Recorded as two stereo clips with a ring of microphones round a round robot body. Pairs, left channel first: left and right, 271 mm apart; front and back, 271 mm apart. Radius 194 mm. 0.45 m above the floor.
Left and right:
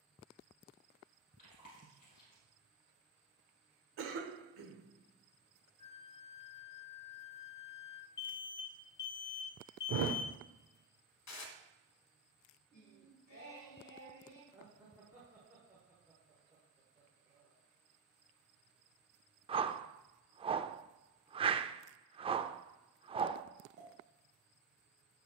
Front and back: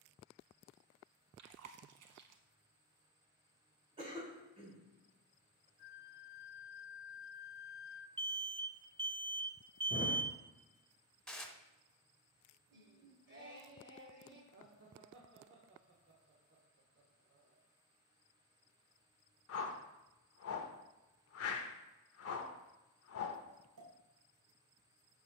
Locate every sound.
1.4 s chewing: 160° left, 0.7 m
4.0 s a cough: 110° right, 1.1 m
5.8 s a flute: 20° left, 0.7 m
8.2 s an alarm: 110° left, 1.2 m
9.9 s a thud: 65° right, 0.8 m
11.3 s dishes clattering: 90° left, 1.2 m
12.7 s singing: 135° left, 2 m
14.5 s laughter: 170° right, 1.2 m
19.5 s a whoosh: 20° right, 0.6 m
23.8 s a pop: 155° right, 2 m